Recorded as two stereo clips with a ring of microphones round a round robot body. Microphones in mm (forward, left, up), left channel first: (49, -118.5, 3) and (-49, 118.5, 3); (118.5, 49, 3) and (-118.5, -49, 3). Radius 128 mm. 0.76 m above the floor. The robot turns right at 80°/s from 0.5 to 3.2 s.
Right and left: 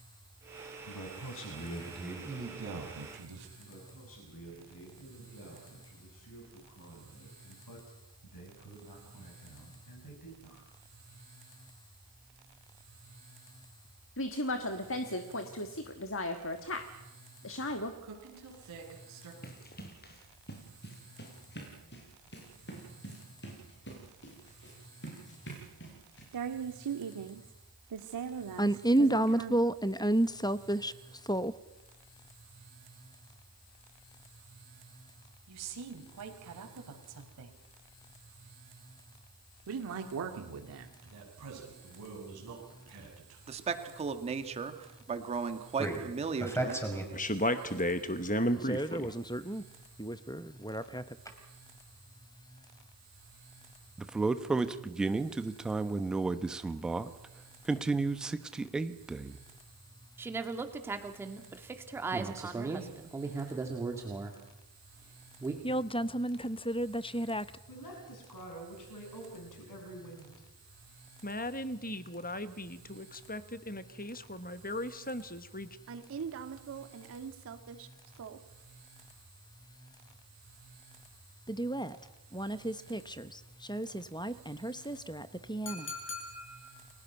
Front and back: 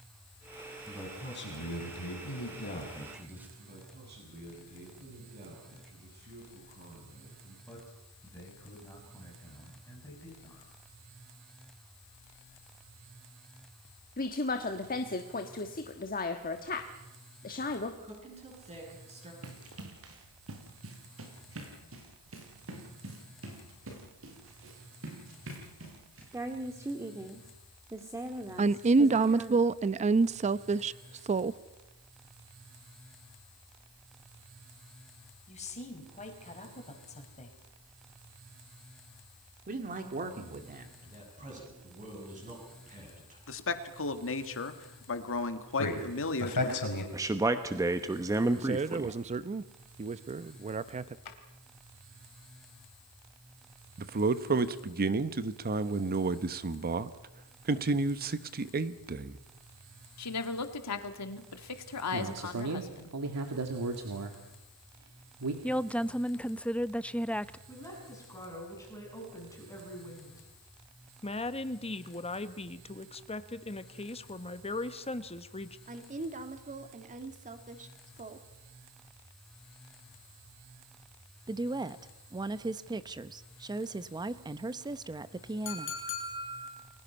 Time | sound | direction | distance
0.9 | a man speaking | 70° right | 4.5 m
3.6 | a man speaking | 105° right | 8.5 m
7.7 | a man speaking | 60° right | 6.5 m
14.2 | a woman speaking | 30° right | 1.3 m
18.0 | a woman speaking | 135° left | 9.5 m
19.4 | running footsteps | 125° right | 4 m
26.3 | a woman speaking | 125° left | 1.6 m
28.6 | a woman speaking | 130° right | 0.5 m
35.5 | a woman speaking | 85° left | 4.5 m
39.7 | a man speaking | 145° left | 1.8 m
41.0 | a man speaking | 140° left | 7.5 m
43.5 | a man speaking | 50° left | 1.9 m
45.8 | a man speaking | 10° left | 5.5 m
47.1 | a man speaking | 90° right | 0.9 m
48.6 | a man speaking | 125° right | 0.6 m
51.2 | a drawer | 10° left | 2.5 m
54.0 | a man speaking | 160° right | 1.0 m
60.2 | a woman speaking | 30° left | 2 m
62.1 | a man speaking | 170° right | 2 m
65.6 | a woman speaking | 55° right | 0.5 m
67.7 | a woman speaking | 55° right | 6.5 m
71.2 | a woman speaking | 35° right | 1.0 m
75.9 | a woman speaking | 145° left | 2 m
81.5 | a woman speaking | 110° right | 0.8 m
85.7 | a clink | 20° right | 6 m